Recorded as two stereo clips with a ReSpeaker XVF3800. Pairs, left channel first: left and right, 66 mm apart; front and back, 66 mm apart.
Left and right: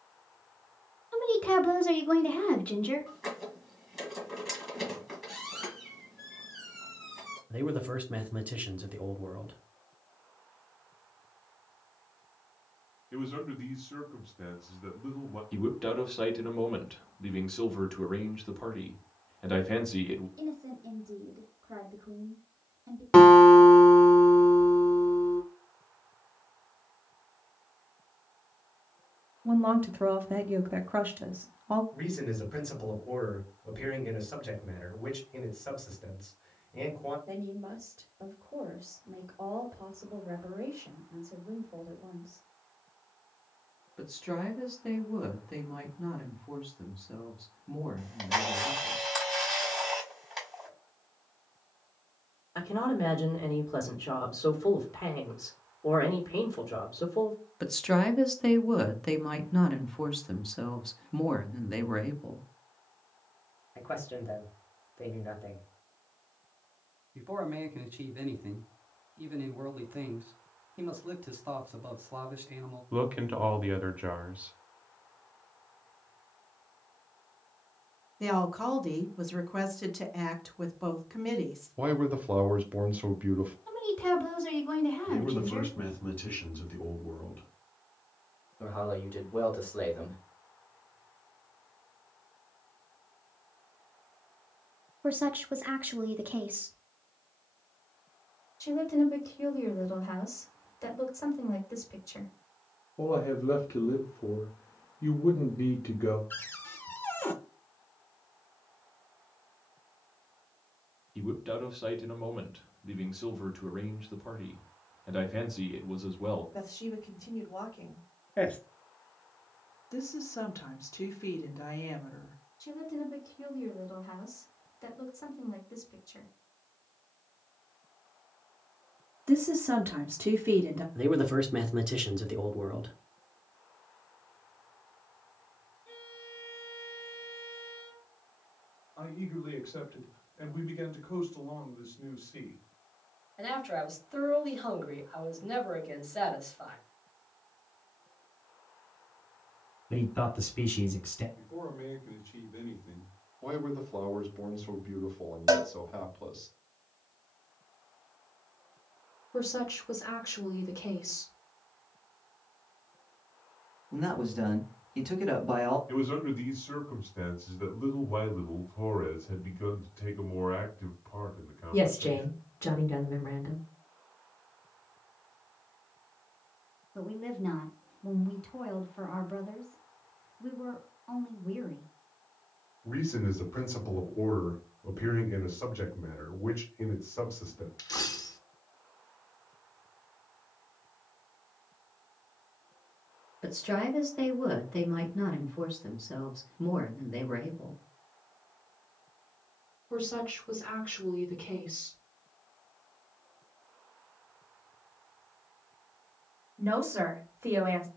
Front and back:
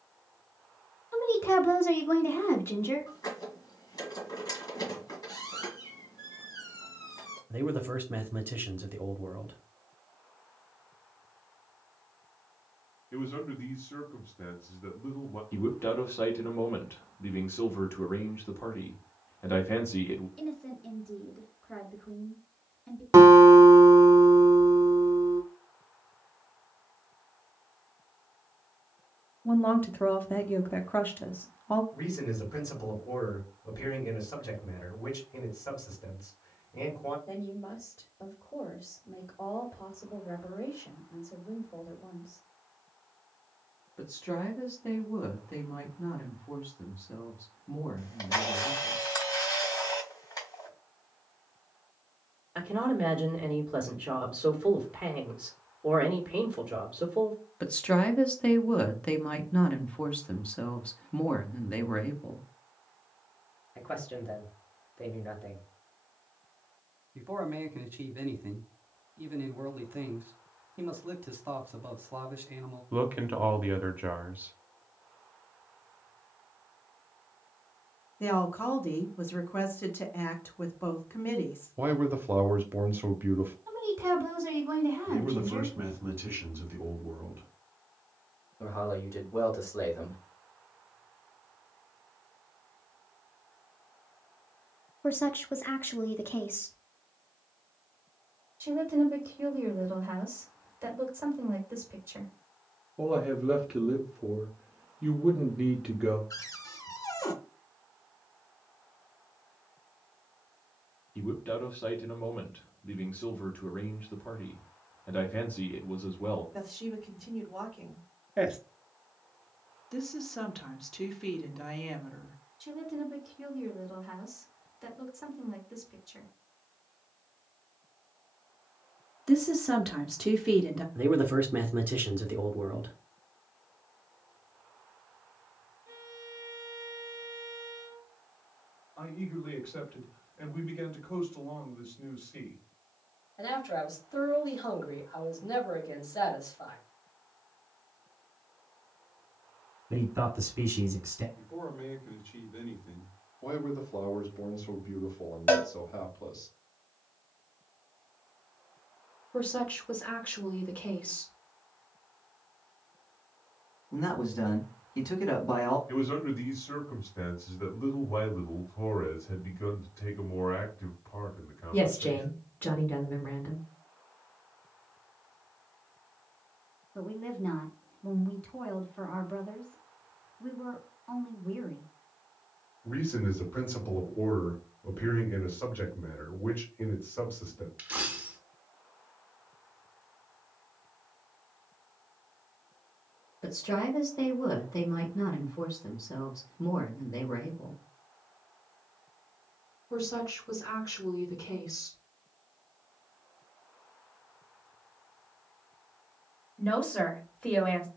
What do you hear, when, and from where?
1.1 s a woman speaking: 25° left, 0.9 m
3.1 s a squeak: straight ahead, 1.7 m
7.5 s a man speaking: 145° right, 0.8 m
13.1 s a man speaking: 5° right, 0.9 m
15.5 s a man speaking: 10° left, 1.1 m
20.4 s a woman speaking: 75° right, 1.7 m
23.1 s a guitar: 160° left, 0.8 m
29.4 s a woman speaking: 40° right, 0.7 m
31.9 s a man speaking: 5° left, 2.5 m
37.3 s a woman speaking: 45° right, 1.8 m
44.0 s a woman speaking: 15° left, 1.1 m
48.0 s a camera shutter: straight ahead, 2.5 m
52.5 s a woman speaking: 110° left, 1.7 m
57.6 s a woman speaking: 15° left, 0.6 m
63.8 s a man speaking: 55° left, 1.1 m
67.2 s a man speaking: 140° right, 0.8 m
72.9 s a man speaking: 140° right, 0.7 m
78.2 s a woman speaking: straight ahead, 0.9 m
81.8 s a man speaking: 145° right, 0.7 m
83.7 s a woman speaking: 140° left, 1.8 m
85.1 s a man speaking: 145° left, 1.5 m
88.6 s a man speaking: 30° left, 1.4 m
95.0 s a woman speaking: 40° right, 0.8 m
98.6 s a woman speaking: 125° left, 1.7 m
103.0 s a man speaking: 100° left, 0.8 m
106.3 s a cupboard door: 25° left, 0.6 m
111.2 s a man speaking: 10° right, 1.0 m
116.5 s a woman speaking: 90° left, 2.0 m
118.4 s a man speaking: 120° left, 0.6 m
119.9 s a woman speaking: 80° left, 1.0 m
122.6 s a woman speaking: 90° left, 1.8 m
129.3 s a woman speaking: 95° right, 0.6 m
130.9 s a man speaking: 160° right, 0.6 m
135.9 s a violin: 140° left, 1.4 m
139.0 s a man speaking: 65° left, 2.5 m
143.4 s a man speaking: 5° left, 2.5 m
149.9 s a man speaking: 145° left, 2 m
151.3 s a man speaking: 65° left, 2 m
153.4 s a man speaking: 5° left, 2.5 m
155.5 s a cowbell: 65° right, 0.9 m
159.3 s a woman speaking: 60° left, 1.3 m
163.9 s a man speaking: 5° right, 2.5 m
165.9 s a man speaking: 40° left, 2.5 m
171.7 s a woman speaking: 50° left, 2.0 m
176.9 s a woman speaking: 30° left, 1.1 m
182.8 s a man speaking: 50° left, 2 m
187.8 s a dropped coin: 115° left, 0.5 m
193.4 s a woman speaking: 10° left, 1.9 m
199.9 s a woman speaking: 20° left, 2.5 m
206.6 s a woman speaking: 60° right, 1.4 m